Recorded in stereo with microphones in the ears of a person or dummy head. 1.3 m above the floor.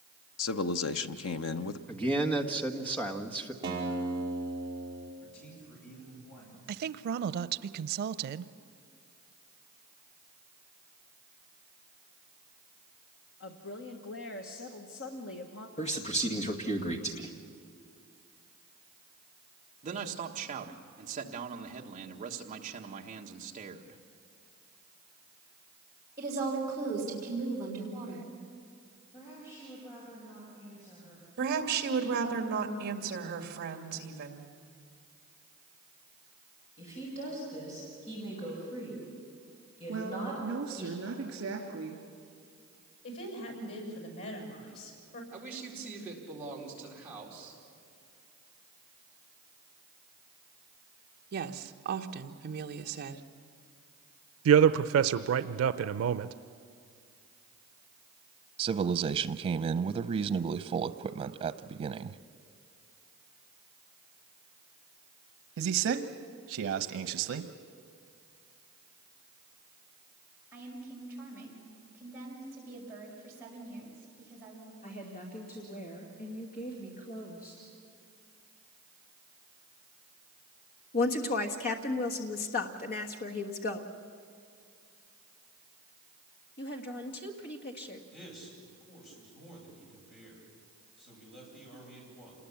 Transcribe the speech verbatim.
Civilization came in with... Again, that's said in silence. I think Ronald ought to be consulted. A brilliant glare settled suddenly upon... First, the proceedings were pure Greek to me. Then I stopped shouting and sat down on the headland and rested my chin on my hands and stared. It is all enclosed and can move underwater. Perhaps she would rather not answer her. Perhaps she would rather not answer her friends, even. If he does this, he may go free. If well, not, no, sir, not exactly. If it hadn't been for the manor mice... I wish you'd see if it belongs to the house. Yes, often, Amelia said. The other professor brightened up in a moment. Civilization came in with a reasonably full equipment at the beginning. Is he sick? She asked anxiously. I am King Charming, condemned to be a bird for seven years because I won't... I had nothing to wear, and you gave me clothes. Once or twice, Captain Wilson was stopped and asked where he was going. You have drawn two pretty pictures. Yes, of course, it was more than he could bear. So he left the army at once.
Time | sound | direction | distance
0.4 | a man speaking | 75° left (ahead or behind) | 0.9 m
1.9 | a man speaking | 5° left (ahead or behind) | 1.3 m
3.6 | a guitar | 30° right (ahead or behind) | 4 m
5.2 | a man speaking | 55° left (ahead or behind) | 9 m
6.7 | a woman speaking | 55° right (ahead or behind) | 0.6 m
13.4 | a woman speaking | 60° left (ahead or behind) | 1.3 m
15.8 | a man speaking | 30° left (ahead or behind) | 2 m
19.8 | a man speaking | 40° right (ahead or behind) | 1.4 m
26.2 | a woman speaking | 25° right (ahead or behind) | 3 m
29.1 | a woman speaking | 30° left (ahead or behind) | 6 m
31.4 | a woman speaking | 60° right (ahead or behind) | 2 m
36.8 | a woman speaking | 30° left (ahead or behind) | 6 m
39.9 | a woman speaking | 80° right | 2.5 m
43.0 | a woman speaking | 85° left | 7 m
45.3 | a man speaking | 15° right (ahead or behind) | 4 m
51.3 | a woman speaking | 60° right (ahead or behind) | 1.1 m
54.5 | a man speaking | 80° right | 0.6 m
58.6 | a man speaking | 30° right (ahead or behind) | 0.5 m
65.6 | a man speaking | 80° right | 0.9 m
70.5 | a woman speaking | 20° right (ahead or behind) | 5.5 m
74.8 | a woman speaking | 45° left (ahead or behind) | 2.5 m
80.9 | a woman speaking | 45° left (ahead or behind) | 1.3 m
86.6 | a woman speaking | 50° left (ahead or behind) | 2 m
88.1 | a man speaking | 50° left (ahead or behind) | 8 m